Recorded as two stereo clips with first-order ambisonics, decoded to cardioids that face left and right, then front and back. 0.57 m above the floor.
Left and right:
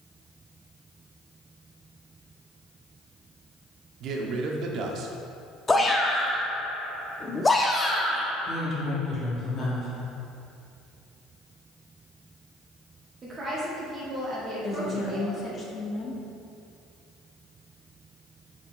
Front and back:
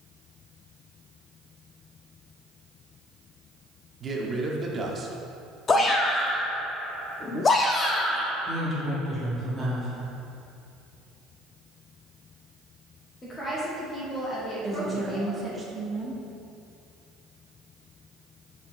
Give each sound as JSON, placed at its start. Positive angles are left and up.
{"t": 4.0, "sound": "a man speaking", "azimuth_deg": -120, "distance_m": 0.8}
{"t": 5.7, "sound": "a shout", "azimuth_deg": 30, "distance_m": 0.7}
{"t": 8.5, "sound": "a woman speaking", "azimuth_deg": 85, "distance_m": 1.1}
{"t": 13.2, "sound": "a woman speaking", "azimuth_deg": -55, "distance_m": 1.3}
{"t": 14.6, "sound": "a woman speaking", "azimuth_deg": 125, "distance_m": 0.8}